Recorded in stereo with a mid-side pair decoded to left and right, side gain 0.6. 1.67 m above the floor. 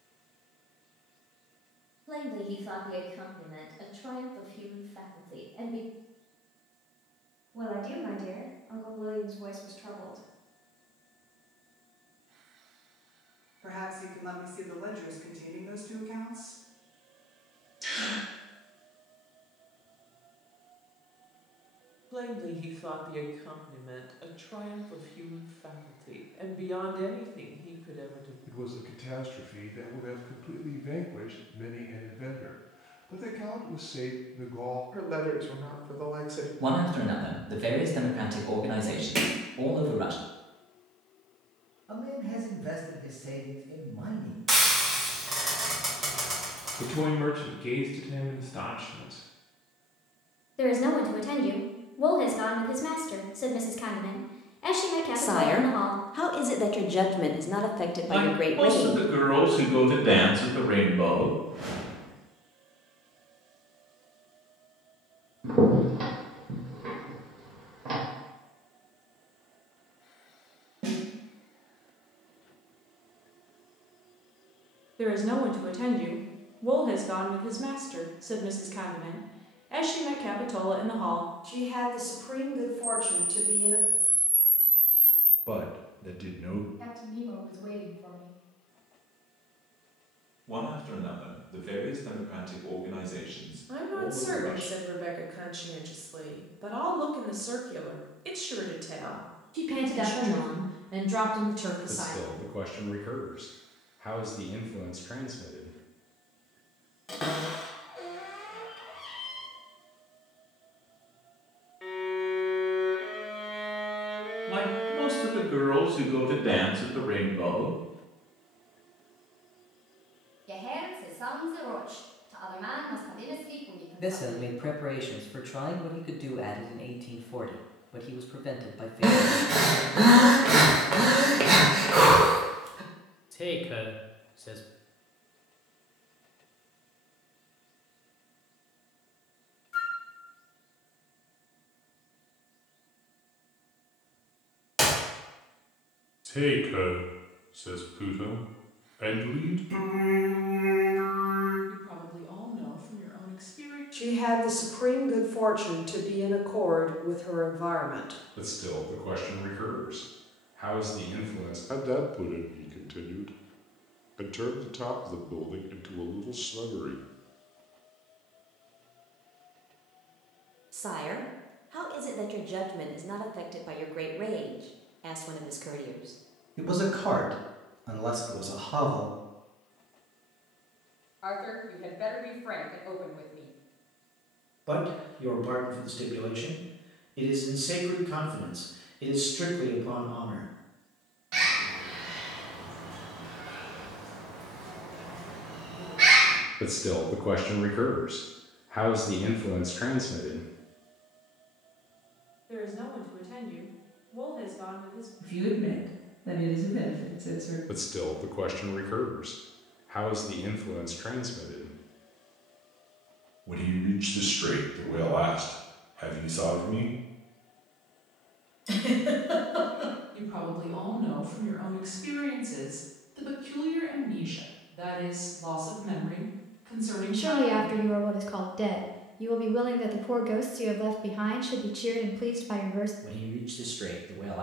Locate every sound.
2.1 s a woman speaking: 30° right, 1.0 m
7.5 s a woman speaking: 5° right, 1.7 m
13.6 s a woman speaking: 60° right, 1.7 m
17.8 s a gasp: 10° right, 1.1 m
22.1 s a woman speaking: 10° right, 0.8 m
28.5 s a man speaking: 25° left, 1.0 m
34.9 s a woman speaking: 30° right, 0.9 m
36.6 s a man speaking: 55° right, 1.1 m
39.1 s hammering: 40° right, 0.9 m
41.9 s a man speaking: 35° right, 1.5 m
44.5 s frying: 35° right, 1.5 m
46.8 s a woman speaking: 20° left, 1.2 m
50.6 s a woman speaking: 45° left, 0.7 m
55.1 s a woman speaking: 30° left, 0.6 m
58.1 s a man speaking: 35° right, 1.6 m
61.4 s a whoosh: 30° right, 1.3 m
65.4 s a crack: 45° right, 1.1 m
70.8 s a snare drum: 65° right, 0.9 m
75.0 s a woman speaking: 30° right, 0.9 m
81.4 s a woman speaking: 15° right, 1.4 m
82.8 s a camera shutter: 20° right, 0.8 m
85.5 s a man speaking: 15° right, 0.7 m
86.8 s a woman speaking: 30° right, 1.9 m
90.5 s a man speaking: 30° right, 1.6 m
93.7 s a woman speaking: 40° right, 1.0 m
99.5 s a woman speaking: 45° right, 0.6 m
101.9 s a man speaking: 5° left, 0.6 m
107.1 s a cupboard door: 20° left, 1.1 m
111.8 s a violin: 10° left, 0.6 m
114.5 s a man speaking: 55° right, 1.6 m
120.5 s a woman speaking: 65° right, 1.4 m
124.0 s a man speaking: 30° left, 1.1 m
129.0 s breathing: 40° right, 0.8 m
133.3 s a man speaking: 25° left, 0.7 m
139.7 s a flute: 45° left, 0.6 m
144.8 s a clap: 10° right, 0.9 m
146.2 s a man speaking: 10° right, 1.0 m
149.7 s singing: 40° right, 1.1 m
151.7 s a woman speaking: 20° left, 1.8 m
153.9 s a woman speaking: 20° left, 0.9 m
158.4 s a man speaking: 65° right, 2.0 m
161.7 s a man speaking: 5° left, 0.6 m
170.7 s a woman speaking: 60° right, 0.7 m
176.6 s a man speaking: 45° right, 1.0 m
181.2 s a woman speaking: 45° left, 0.8 m
184.7 s a man speaking: 35° right, 1.5 m
191.3 s a bird: 65° right, 1.0 m
196.6 s a man speaking: 20° left, 0.5 m
202.5 s a woman speaking: straight ahead, 1.8 m
205.2 s a woman speaking: 35° right, 1.6 m
207.7 s a man speaking: 20° left, 0.7 m
213.5 s a man speaking: 45° right, 1.3 m
218.7 s a giggle: straight ahead, 1.6 m
220.1 s a woman speaking: 65° right, 1.9 m
227.1 s a woman speaking: 20° right, 0.6 m
233.0 s a man speaking: 50° right, 0.5 m